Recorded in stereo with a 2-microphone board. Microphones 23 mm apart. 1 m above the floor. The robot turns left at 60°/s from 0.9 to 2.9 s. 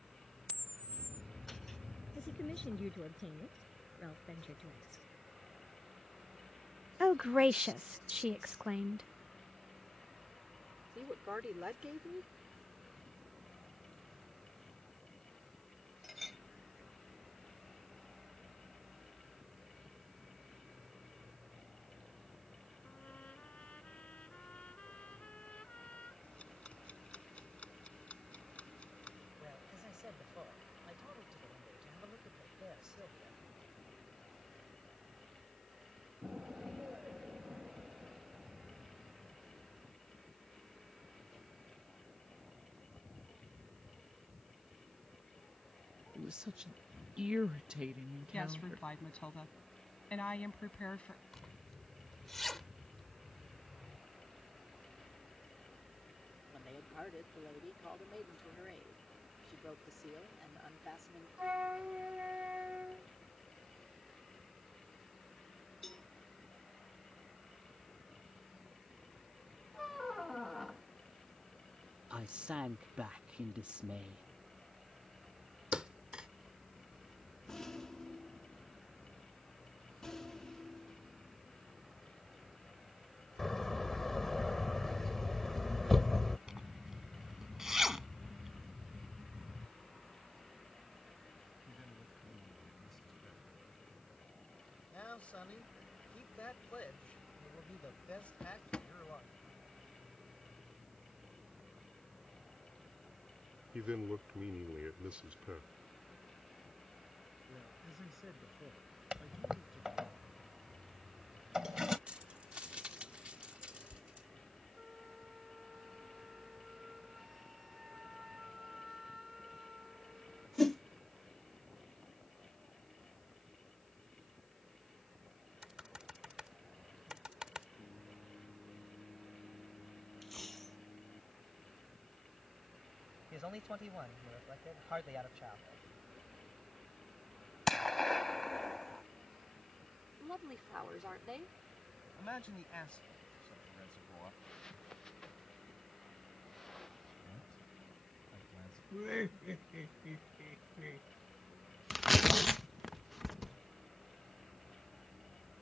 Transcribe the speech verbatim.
Has he commissioned you to obtain it? Ralph ventured to ask. Oh, gracious, she exclaimed. See what Gardy Lud gave me? Well, as I said before, I toddled to the window to have a look at the fair Sylvia. It was such an irritating encounter. Yes, replied Matilda, and I am prepared for... When they had parted, the lady called a maiden to her aid. She broke the seal, and unfastening... I sank back in dismay. Now, Sonny, keep that pledge. It will be the best act of your life. He then looked meaningly at Missus Peck. Well, as I said before, I told it to the He is only twenty-one, he reflected, hardly out of childhood. Lovely flowers, aren't they? Imagine the aspect of such a reservoir. What? I glanced.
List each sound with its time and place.
0.5 s a camera shutter: 60° left (ahead or behind); by 1.2 s 45° left (ahead or behind)
2.1 s a woman speaking: 55° left; by 5.0 s 10° left
7.0 s a woman speaking: 35° right (ahead or behind)
10.9 s a woman speaking: 65° right (ahead or behind)
16.0 s a clink: 5° right (ahead or behind)
22.8 s a trumpet: 80° left
26.2 s ticking: 85° left
29.4 s a man speaking: 35° right (ahead or behind)
36.2 s an explosion: 50° right (ahead or behind)
42.6 s a bird: 30° left (ahead or behind)
46.1 s a woman speaking: 45° right (ahead or behind)
48.3 s a woman speaking: 60° left (ahead or behind)
51.3 s a zipper: 10° left (ahead or behind)
56.5 s a man speaking: 5° left (ahead or behind)
61.4 s a flute: 60° right (ahead or behind)
65.8 s a cowbell: 10° left (ahead or behind)
69.7 s a squeak: centre (ahead or behind)
72.1 s a man speaking: 60° right (ahead or behind)
75.7 s a thud: 50° right (ahead or behind)
77.5 s a rattle: 25° left (ahead or behind)
83.4 s a door slam: 15° left (ahead or behind)
86.5 s a zipper: 20° right (ahead or behind)
91.7 s a man speaking: 10° left (ahead or behind)
94.9 s a man speaking: 85° left
98.4 s a drawer: 50° left (ahead or behind)
103.7 s a man speaking: 65° right (ahead or behind)
107.5 s a man speaking: 10° right (ahead or behind)
109.1 s a toilet flushing: 30° right (ahead or behind)
112.1 s keys jangling: 70° right (ahead or behind)
114.8 s a flute: 10° right (ahead or behind)
120.6 s a whoosh: 10° left (ahead or behind)
125.6 s typing on a keyboard: 40° right (ahead or behind)
127.8 s singing: 45° left (ahead or behind)
130.2 s a dropped coin: 10° left (ahead or behind)
133.3 s a man speaking: 35° right (ahead or behind)
137.7 s a gunshot: 15° left (ahead or behind)
140.2 s a woman speaking: 30° right (ahead or behind)
142.2 s a man speaking: 60° left (ahead or behind)
144.4 s footsteps: 30° left (ahead or behind); by 147.1 s 15° left (ahead or behind)
147.2 s a man speaking: 40° left (ahead or behind)
148.9 s laughter: 25° right (ahead or behind)
151.9 s tearing paper: 5° left (ahead or behind)